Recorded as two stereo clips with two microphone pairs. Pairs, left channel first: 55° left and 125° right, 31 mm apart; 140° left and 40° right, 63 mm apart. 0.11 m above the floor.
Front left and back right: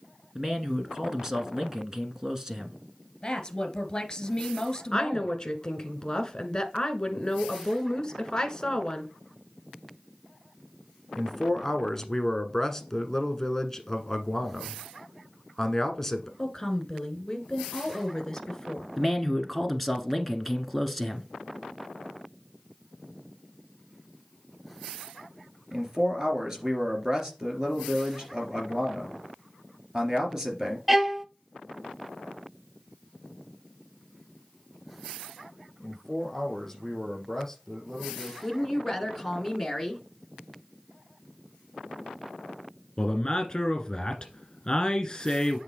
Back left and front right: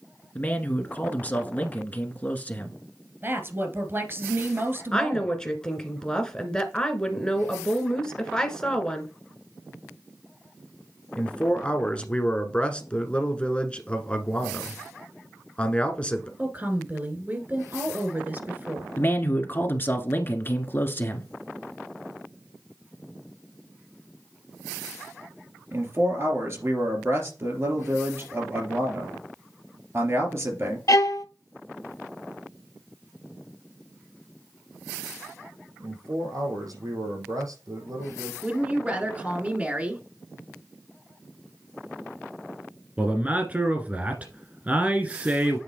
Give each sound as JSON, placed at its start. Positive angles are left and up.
{"t": 0.3, "sound": "a man speaking", "azimuth_deg": 175, "distance_m": 1.2}
{"t": 3.2, "sound": "a woman speaking", "azimuth_deg": -5, "distance_m": 1.6}
{"t": 4.9, "sound": "a woman speaking", "azimuth_deg": 75, "distance_m": 1.3}
{"t": 11.1, "sound": "a man speaking", "azimuth_deg": 100, "distance_m": 1.2}
{"t": 16.4, "sound": "a woman speaking", "azimuth_deg": -10, "distance_m": 1.6}
{"t": 19.0, "sound": "a man speaking", "azimuth_deg": 145, "distance_m": 1.3}
{"t": 25.7, "sound": "a man speaking", "azimuth_deg": -60, "distance_m": 2.5}
{"t": 30.9, "sound": "a violin", "azimuth_deg": 150, "distance_m": 0.6}
{"t": 35.8, "sound": "a man speaking", "azimuth_deg": -25, "distance_m": 4.5}
{"t": 38.4, "sound": "a woman speaking", "azimuth_deg": -30, "distance_m": 1.5}
{"t": 43.0, "sound": "a man speaking", "azimuth_deg": 10, "distance_m": 1.8}